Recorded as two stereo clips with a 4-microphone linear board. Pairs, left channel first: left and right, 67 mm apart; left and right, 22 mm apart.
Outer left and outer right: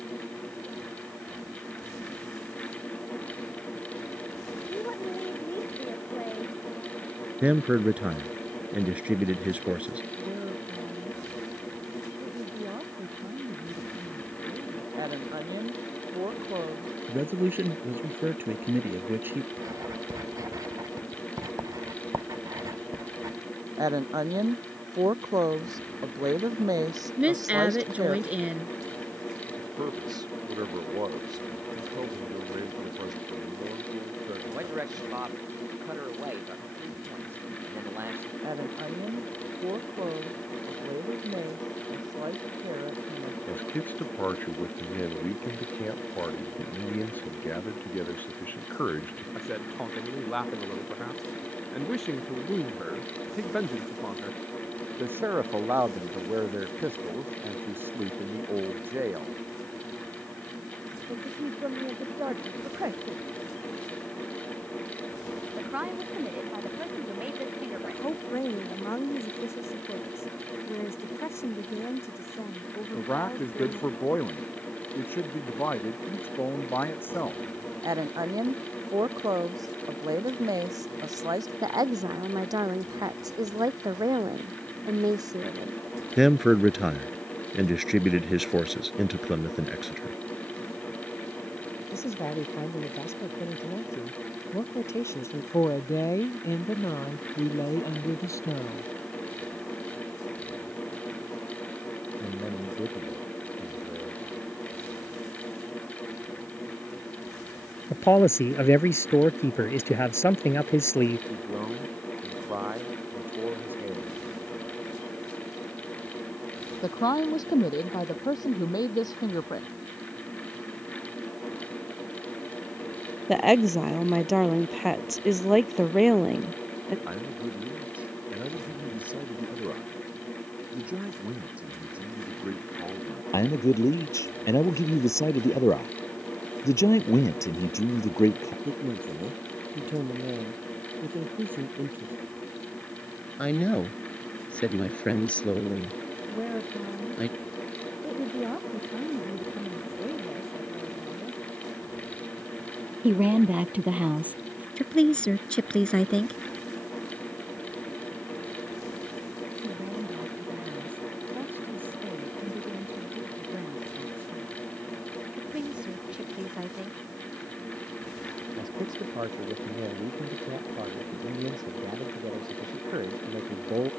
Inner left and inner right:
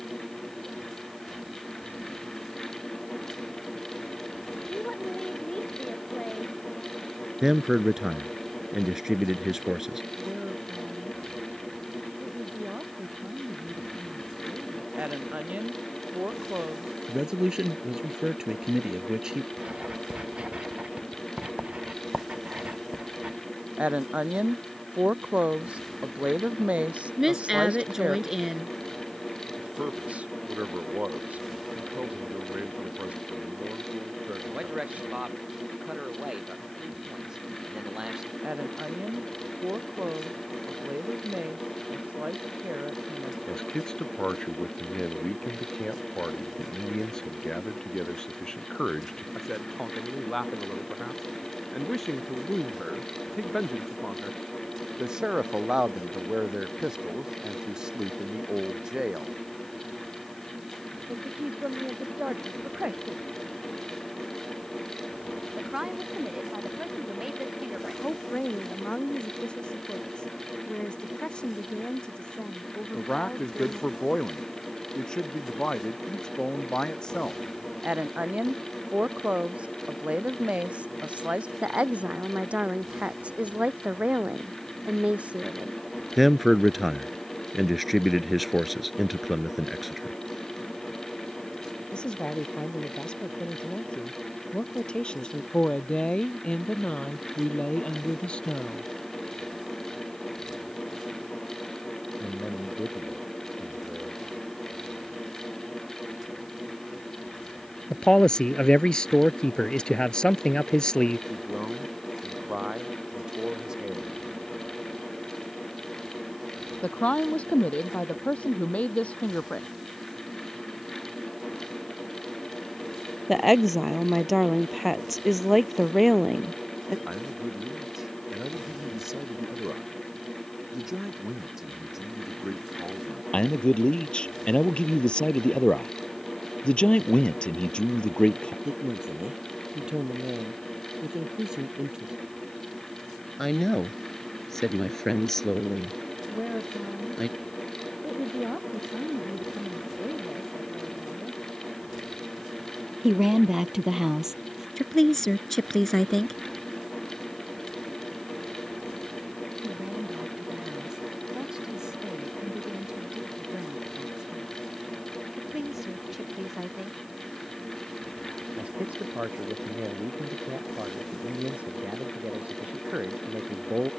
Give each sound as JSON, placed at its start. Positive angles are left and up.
{"t": 4.7, "sound": "a woman speaking", "side_deg": 30}
{"t": 7.4, "sound": "a man speaking", "side_deg": -20}
{"t": 10.2, "sound": "a woman speaking", "side_deg": -45}
{"t": 14.9, "sound": "a woman speaking", "side_deg": -70}
{"t": 17.1, "sound": "a man speaking", "side_deg": -35}
{"t": 19.5, "sound": "writing", "side_deg": -55}
{"t": 23.8, "sound": "a woman speaking", "side_deg": -65}
{"t": 27.2, "sound": "a woman speaking", "side_deg": -20}
{"t": 29.6, "sound": "a man speaking", "side_deg": -80}
{"t": 34.5, "sound": "a man speaking", "side_deg": -35}
{"t": 38.4, "sound": "a woman speaking", "side_deg": -70}
{"t": 43.5, "sound": "a man speaking", "side_deg": 25}
{"t": 49.4, "sound": "a man speaking", "side_deg": 0}
{"t": 55.0, "sound": "a man speaking", "side_deg": -35}
{"t": 61.1, "sound": "a woman speaking", "side_deg": -40}
{"t": 65.6, "sound": "a woman speaking", "side_deg": -20}
{"t": 67.8, "sound": "a woman speaking", "side_deg": 40}
{"t": 72.9, "sound": "a man speaking", "side_deg": 30}
{"t": 77.8, "sound": "a woman speaking", "side_deg": -65}
{"t": 81.6, "sound": "a woman speaking", "side_deg": -70}
{"t": 86.2, "sound": "a man speaking", "side_deg": -5}
{"t": 91.9, "sound": "a man speaking", "side_deg": 45}
{"t": 95.5, "sound": "a woman speaking", "side_deg": 50}
{"t": 102.2, "sound": "a man speaking", "side_deg": -5}
{"t": 107.9, "sound": "a man speaking", "side_deg": 40}
{"t": 111.3, "sound": "a man speaking", "side_deg": -30}
{"t": 116.8, "sound": "a woman speaking", "side_deg": 70}
{"t": 123.3, "sound": "a woman speaking", "side_deg": 0}
{"t": 127.1, "sound": "a man speaking", "side_deg": -20}
{"t": 133.3, "sound": "a man speaking", "side_deg": 50}
{"t": 138.7, "sound": "a man speaking", "side_deg": -30}
{"t": 143.4, "sound": "a woman speaking", "side_deg": 20}
{"t": 146.3, "sound": "a woman speaking", "side_deg": 0}
{"t": 153.0, "sound": "a woman speaking", "side_deg": -20}
{"t": 154.8, "sound": "a woman speaking", "side_deg": 15}
{"t": 159.6, "sound": "a woman speaking", "side_deg": -30}
{"t": 165.3, "sound": "a woman speaking", "side_deg": -15}
{"t": 168.6, "sound": "a man speaking", "side_deg": -85}